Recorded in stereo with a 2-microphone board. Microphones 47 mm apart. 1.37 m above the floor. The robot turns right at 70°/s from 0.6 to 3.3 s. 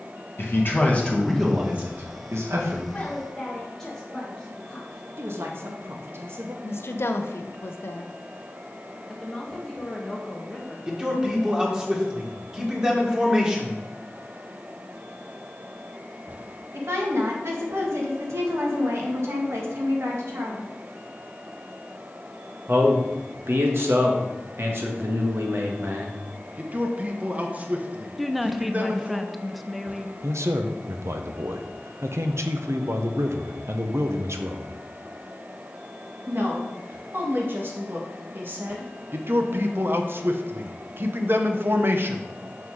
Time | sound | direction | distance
0.4 | a man speaking | 125° left | 1.4 m
2.9 | a woman speaking | 40° left (ahead or behind) | 3 m
5.2 | a woman speaking | 65° right (ahead or behind) | 1.2 m
6.6 | a woman speaking | 60° left (ahead or behind) | 0.7 m
9.1 | a woman speaking | 10° left (ahead or behind) | 1.7 m
10.9 | a man speaking | 20° right (ahead or behind) | 1.7 m
16.7 | a woman speaking | 80° right | 1.9 m
22.7 | a man speaking | 60° right (ahead or behind) | 1.5 m
26.6 | a man speaking | 35° right (ahead or behind) | 1.1 m
28.2 | a woman speaking | centre (ahead or behind) | 0.5 m
30.2 | a man speaking | 75° right (ahead or behind) | 0.8 m
36.3 | a woman speaking | 50° right (ahead or behind) | 1.8 m
39.1 | a man speaking | 50° right (ahead or behind) | 0.7 m